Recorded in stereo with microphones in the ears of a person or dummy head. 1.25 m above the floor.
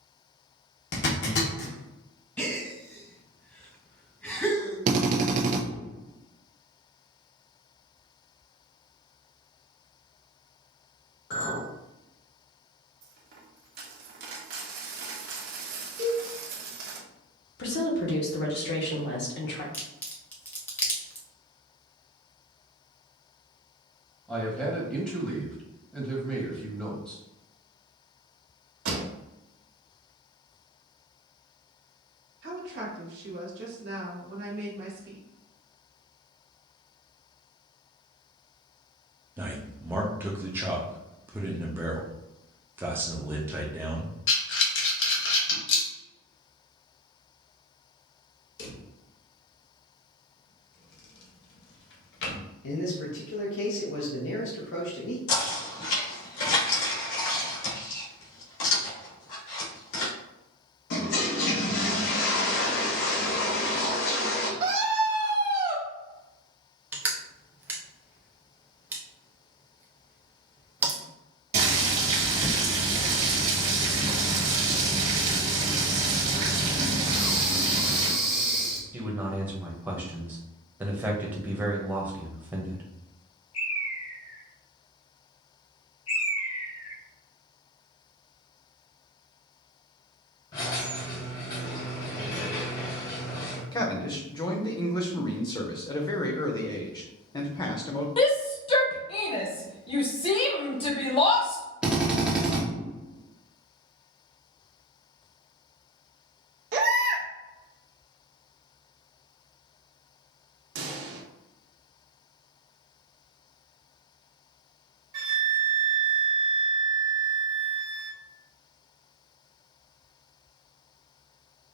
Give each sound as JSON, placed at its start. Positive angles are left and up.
{"t": 0.9, "sound": "a zipper", "side_deg": 60, "distance_m": 1.1}
{"t": 2.4, "sound": "a gasp", "side_deg": 10, "distance_m": 0.9}
{"t": 4.9, "sound": "a drill", "side_deg": -45, "distance_m": 0.7}
{"t": 11.3, "sound": "a clink", "side_deg": 75, "distance_m": 1.9}
{"t": 13.0, "sound": "a dropped coin", "side_deg": -55, "distance_m": 1.0}
{"t": 16.0, "sound": "a cowbell", "side_deg": -50, "distance_m": 1.2}
{"t": 17.6, "sound": "a woman speaking", "side_deg": 55, "distance_m": 1.3}
{"t": 19.7, "sound": "a crack", "side_deg": 10, "distance_m": 1.0}
{"t": 24.3, "sound": "a man speaking", "side_deg": 0, "distance_m": 1.2}
{"t": 28.9, "sound": "a pop", "side_deg": -85, "distance_m": 1.4}
{"t": 32.4, "sound": "a woman speaking", "side_deg": -60, "distance_m": 1.4}
{"t": 39.4, "sound": "a man speaking", "side_deg": -10, "distance_m": 0.6}
{"t": 44.3, "sound": "breathing", "side_deg": 65, "distance_m": 1.2}
{"t": 48.6, "sound": "a drawer", "side_deg": 65, "distance_m": 1.0}
{"t": 52.6, "sound": "a man speaking", "side_deg": 70, "distance_m": 1.0}
{"t": 55.3, "sound": "knocking", "side_deg": 80, "distance_m": 1.9}
{"t": 60.9, "sound": "a toilet flushing", "side_deg": 60, "distance_m": 0.8}
{"t": 64.6, "sound": "a scream", "side_deg": -40, "distance_m": 1.4}
{"t": 66.9, "sound": "crushing", "side_deg": -15, "distance_m": 0.7}
{"t": 71.5, "sound": "boiling", "side_deg": -40, "distance_m": 1.7}
{"t": 77.1, "sound": "breathing", "side_deg": 0, "distance_m": 0.8}
{"t": 78.9, "sound": "a man speaking", "side_deg": -10, "distance_m": 0.8}
{"t": 83.5, "sound": "a bird", "side_deg": 80, "distance_m": 1.8}
{"t": 90.5, "sound": "a squeak", "side_deg": 20, "distance_m": 0.8}
{"t": 93.7, "sound": "a man speaking", "side_deg": 20, "distance_m": 0.7}
{"t": 98.2, "sound": "a shout", "side_deg": 30, "distance_m": 0.9}
{"t": 101.8, "sound": "a drill", "side_deg": -5, "distance_m": 0.9}
{"t": 106.7, "sound": "a baby crying", "side_deg": -50, "distance_m": 1.1}
{"t": 110.8, "sound": "a pop", "side_deg": -70, "distance_m": 1.2}
{"t": 115.1, "sound": "a flute", "side_deg": -25, "distance_m": 1.1}